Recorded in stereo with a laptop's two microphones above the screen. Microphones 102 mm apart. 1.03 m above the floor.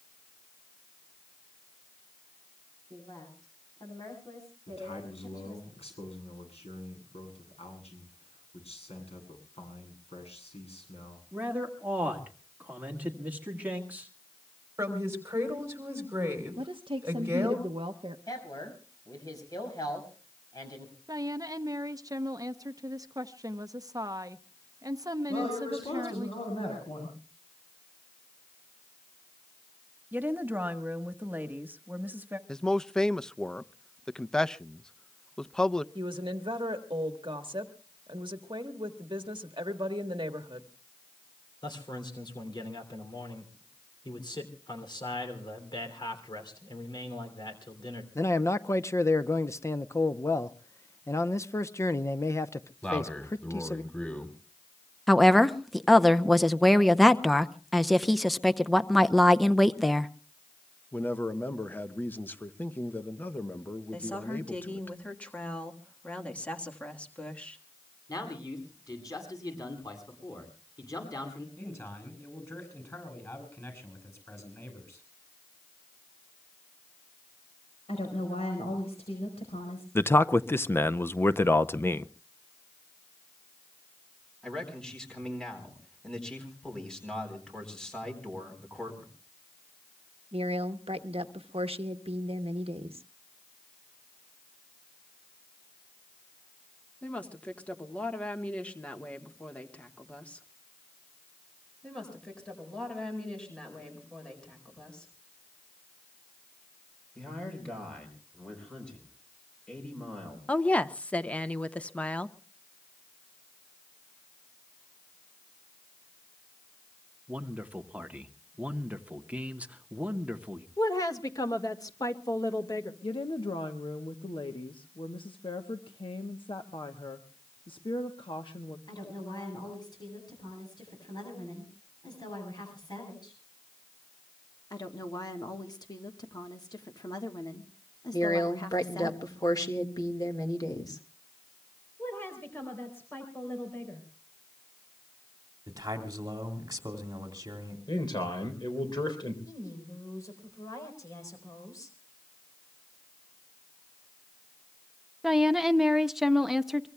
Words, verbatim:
He left, a mirthless, The bitter, tide was low, exposing the luxuriant growth of algae, which sent up a fine, fresh sea smell. Rather odd, commented Mister Jenks. From his cradle to his grave, let us take some heed of the welfare. Edler, with his ill health, and in... Diana and Mary's general answer to this question was a sigh, and some minutes well, of apparently... Well, an automatic one. Yet in the drawing room with the ladies, where Missus Fair... His most famous work, The Confessions, was published... He was an inveterate old gossip, and was acquainted with the business of everybody in the neighborhood. Thus, for instance, when getting up in the morning, he would sit on the side of the bed half-dressed and remain like that till dinner. Then I am not quite sure they are going to stand the cold well, and on this first journey they may have to Louder, face pretty the roaring grew. However, the other was as wary of that dark as if he suspected what might lie in wait there. Whenever a member had reasons for thinking that another member would they be unable to... They saw her digging with her trowel round a sassafras bush. Now the youth did just as he had done twice before. He jumped down from... Meantime, it will drift entirely out of connection with its present neighbors. I don't know why I'm always to be looked upon as... The talk with this man was worth it all to me. I reckon she's coming now, and the chief of police nodded towards the side door of the courtroom. Muriel brightened up before she had been there many days. They must have fixed up a lot of ammunition that way before they tackled us. They must have fixed up a lot of ammunition that way before they tackled us. He hired a guide and went hunting. Eighty miles. Oh, yes, said Annie with a smile. Wonderful party. Wonderful games. Wonderful... What has become of that spiteful little beggar? Yet in the drawing room with the ladies, where Missus Fairford came and sat by her, the spirit of caution was... I don't know why I'm always to be looked upon as different from other women, as though I were half a savage. I don't know why I'm always to be looked upon as different from other women, as Muriel though I were brightened up before she had been there many days. What has become of that spiteful little beggar? The tide was low, exposing a luxuriant... In time, it will drift and... He knew the rules of propriety, I suppose. Diana and Mary's general answer...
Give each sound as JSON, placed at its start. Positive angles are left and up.
{"t": 2.9, "sound": "a woman speaking", "side_deg": 35, "distance_m": 9.0}
{"t": 4.7, "sound": "a man speaking", "side_deg": 80, "distance_m": 9.0}
{"t": 11.3, "sound": "a man speaking", "side_deg": -15, "distance_m": 1.8}
{"t": 14.8, "sound": "a woman speaking", "side_deg": -25, "distance_m": 3.5}
{"t": 16.6, "sound": "a woman speaking", "side_deg": -55, "distance_m": 0.7}
{"t": 18.3, "sound": "a man speaking", "side_deg": 40, "distance_m": 6.0}
{"t": 21.1, "sound": "a woman speaking", "side_deg": -35, "distance_m": 0.7}
{"t": 25.3, "sound": "a woman speaking", "side_deg": 75, "distance_m": 8.5}
{"t": 30.1, "sound": "a woman speaking", "side_deg": -20, "distance_m": 1.4}
{"t": 32.5, "sound": "a man speaking", "side_deg": 5, "distance_m": 0.6}
{"t": 36.0, "sound": "a woman speaking", "side_deg": -50, "distance_m": 1.4}
{"t": 41.6, "sound": "a man speaking", "side_deg": 45, "distance_m": 3.0}
{"t": 48.1, "sound": "a man speaking", "side_deg": 25, "distance_m": 0.7}
{"t": 52.8, "sound": "a man speaking", "side_deg": 10, "distance_m": 3.5}
{"t": 55.1, "sound": "a woman speaking", "side_deg": 0, "distance_m": 0.6}
{"t": 60.9, "sound": "a man speaking", "side_deg": 20, "distance_m": 0.7}
{"t": 63.9, "sound": "a woman speaking", "side_deg": 15, "distance_m": 1.5}
{"t": 68.1, "sound": "a man speaking", "side_deg": 35, "distance_m": 9.0}
{"t": 71.6, "sound": "a man speaking", "side_deg": 25, "distance_m": 10.0}
{"t": 77.9, "sound": "a woman speaking", "side_deg": 85, "distance_m": 5.0}
{"t": 80.0, "sound": "a man speaking", "side_deg": 20, "distance_m": 0.5}
{"t": 84.4, "sound": "a man speaking", "side_deg": 5, "distance_m": 4.0}
{"t": 90.3, "sound": "a woman speaking", "side_deg": -70, "distance_m": 0.9}
{"t": 97.0, "sound": "a woman speaking", "side_deg": 15, "distance_m": 1.2}
{"t": 101.8, "sound": "a woman speaking", "side_deg": 10, "distance_m": 5.0}
{"t": 107.2, "sound": "a man speaking", "side_deg": 10, "distance_m": 4.0}
{"t": 110.5, "sound": "a woman speaking", "side_deg": 10, "distance_m": 0.8}
{"t": 117.3, "sound": "a man speaking", "side_deg": -15, "distance_m": 0.8}
{"t": 120.8, "sound": "a woman speaking", "side_deg": 35, "distance_m": 1.7}
{"t": 123.0, "sound": "a woman speaking", "side_deg": 55, "distance_m": 1.0}
{"t": 128.9, "sound": "a woman speaking", "side_deg": 45, "distance_m": 9.5}
{"t": 134.7, "sound": "a woman speaking", "side_deg": 40, "distance_m": 1.2}
{"t": 138.1, "sound": "a woman speaking", "side_deg": 35, "distance_m": 1.6}
{"t": 142.0, "sound": "a woman speaking", "side_deg": 20, "distance_m": 3.5}
{"t": 145.7, "sound": "a man speaking", "side_deg": -35, "distance_m": 2.5}
{"t": 147.9, "sound": "a man speaking", "side_deg": 45, "distance_m": 4.0}
{"t": 149.5, "sound": "a woman speaking", "side_deg": 35, "distance_m": 4.0}
{"t": 155.2, "sound": "a woman speaking", "side_deg": -5, "distance_m": 1.0}